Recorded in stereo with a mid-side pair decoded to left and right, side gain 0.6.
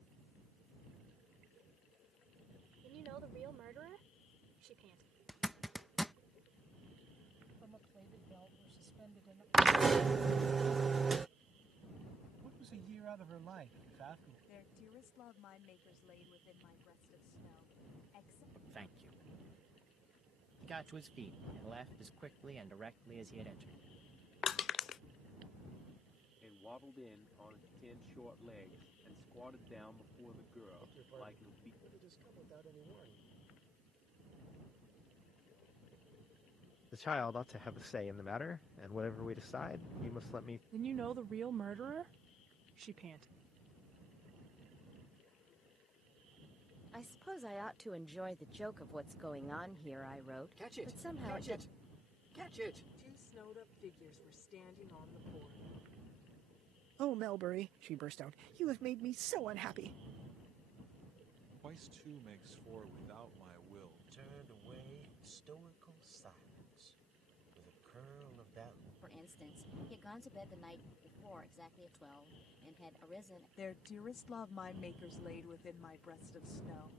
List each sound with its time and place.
2.8 s a woman speaking: 55° right
5.3 s a zipper: 5° left
7.6 s a woman speaking: 25° right
9.5 s a drill: 30° right
12.4 s a man speaking: 45° right
14.5 s a woman speaking: 60° left
18.6 s a man speaking: 30° right
24.4 s crushing: 40° left
26.4 s a man speaking: 15° left
30.7 s a man speaking: 40° right
36.9 s a man speaking: 30° left
40.7 s a woman speaking: 40° right
46.9 s a woman speaking: 5° right
50.6 s a man speaking: 10° right
53.0 s a woman speaking: 45° left
57.0 s a man speaking: 60° right
61.6 s a man speaking: 45° right
64.1 s a woman speaking: 35° right
69.0 s a woman speaking: 15° left
73.6 s a woman speaking: 35° left